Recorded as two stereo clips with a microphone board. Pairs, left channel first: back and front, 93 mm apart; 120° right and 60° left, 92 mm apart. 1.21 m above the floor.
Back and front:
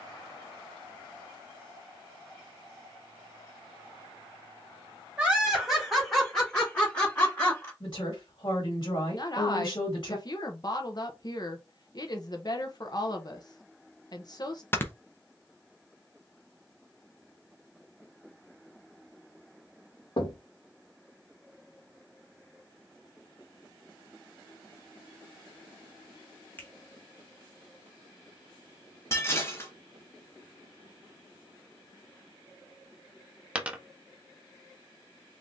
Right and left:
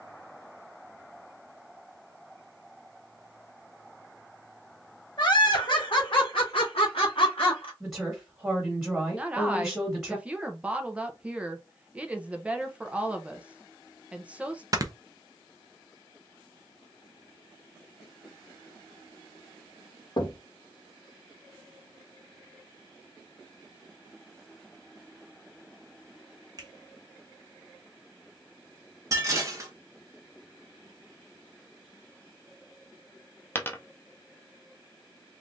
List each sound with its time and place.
5.2 s laughter: 80° right, 1.8 m; by 7.7 s 125° right, 1.7 m
7.8 s a woman speaking: 140° left, 1.7 m
9.2 s a woman speaking: 135° left, 0.7 m
14.7 s snoring: 115° left, 0.6 m
20.2 s knocking: 150° right, 0.8 m
26.6 s a finger snap: 110° left, 1.2 m
29.1 s dishes clattering: 115° left, 1.1 m
33.5 s a dropped coin: 70° right, 0.6 m